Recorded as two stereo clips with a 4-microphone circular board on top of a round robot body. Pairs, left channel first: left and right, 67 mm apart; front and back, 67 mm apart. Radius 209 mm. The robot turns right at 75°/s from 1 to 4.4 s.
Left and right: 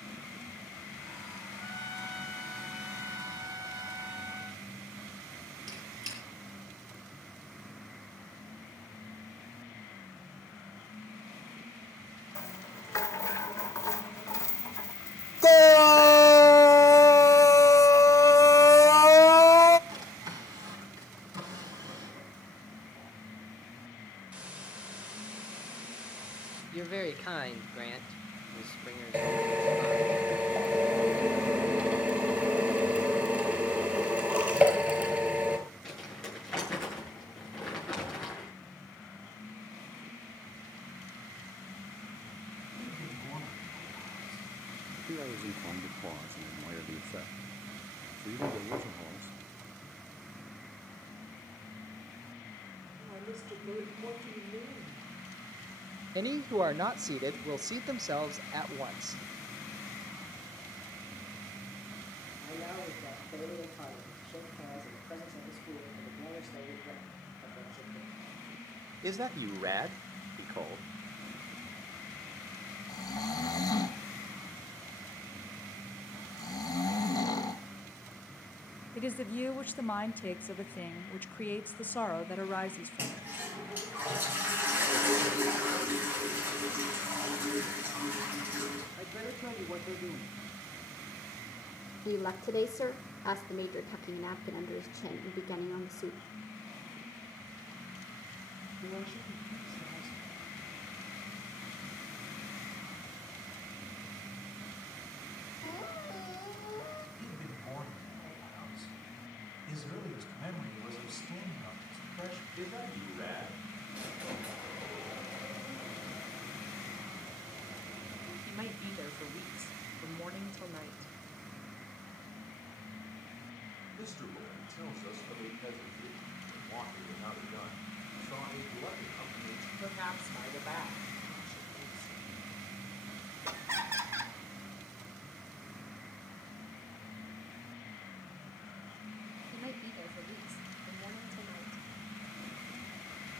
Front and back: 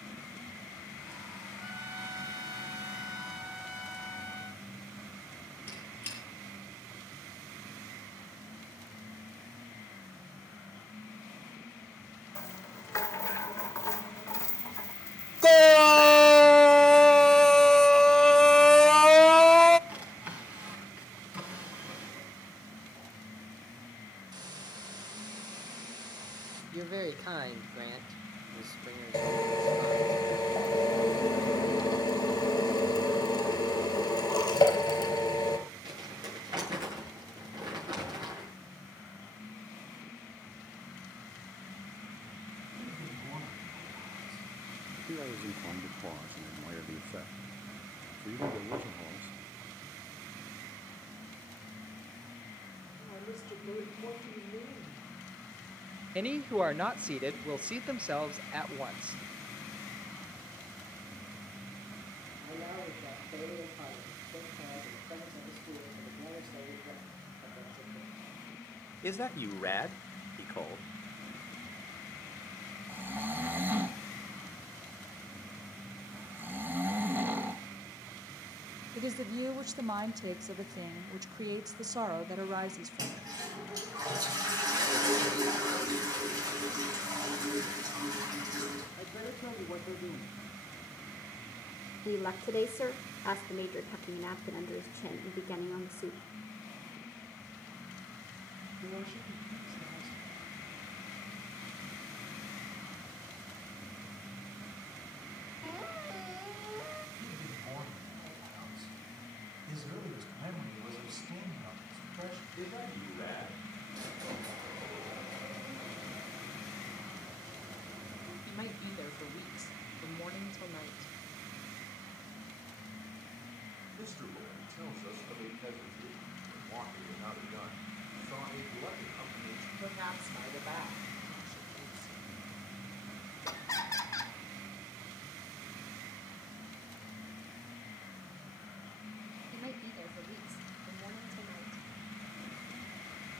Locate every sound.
1.6 s a trumpet: 90° left, 4.5 m; by 4.6 s 60° right, 4.5 m
5.7 s a squeak: 60° right, 7 m
12.3 s a rattle: 45° left, 0.8 m
15.4 s a shout: 80° left, 0.7 m
19.9 s a drawer: 110° right, 6 m
24.3 s a hiss: 165° right, 3 m
26.7 s a man speaking: 165° left, 0.9 m
29.1 s a drill: 25° right, 3.5 m
35.8 s crumpling: 170° left, 7.5 m
42.8 s a man speaking: 170° left, 9.5 m
45.1 s a man speaking: 130° right, 0.6 m
48.4 s knocking: 160° right, 3 m
53.0 s a woman speaking: 45° right, 4.5 m
56.1 s a woman speaking: 110° right, 0.6 m
62.4 s a man speaking: straight behind, 2.5 m
69.0 s a man speaking: 55° right, 0.6 m
72.9 s snoring: 115° left, 0.9 m
79.0 s a woman speaking: 155° left, 1.0 m
83.0 s a toilet flushing: 155° right, 4.5 m
89.0 s a man speaking: 30° right, 1.8 m
92.0 s a woman speaking: 55° left, 1.0 m
98.8 s a woman speaking: straight behind, 8.5 m
105.6 s a squeak: 100° left, 1.5 m
107.2 s a man speaking: 170° left, 9.5 m
112.5 s a man speaking: 35° right, 5 m
113.9 s a squeak: 160° right, 4.5 m
118.5 s a woman speaking: 35° right, 1.8 m
123.9 s a man speaking: 130° left, 3.5 m
129.8 s a woman speaking: 170° left, 4.5 m
133.4 s laughter: 40° right, 1.5 m
139.5 s a woman speaking: 135° right, 1.7 m